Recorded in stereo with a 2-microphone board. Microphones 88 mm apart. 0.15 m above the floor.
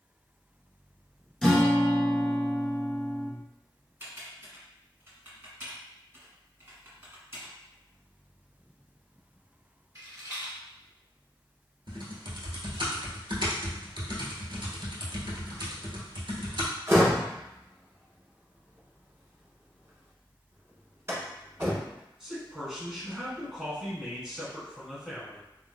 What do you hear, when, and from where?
1.4 s a guitar: 5° left (ahead or behind), 0.8 m
4.0 s typing on a keyboard: 25° right (ahead or behind), 1.3 m
9.9 s a rattle: 35° right (ahead or behind), 1.9 m
11.9 s typing on a keyboard: 65° right (ahead or behind), 0.9 m
16.9 s a door slam: 30° right (ahead or behind), 1.0 m
22.2 s a man speaking: 5° right (ahead or behind), 1.0 m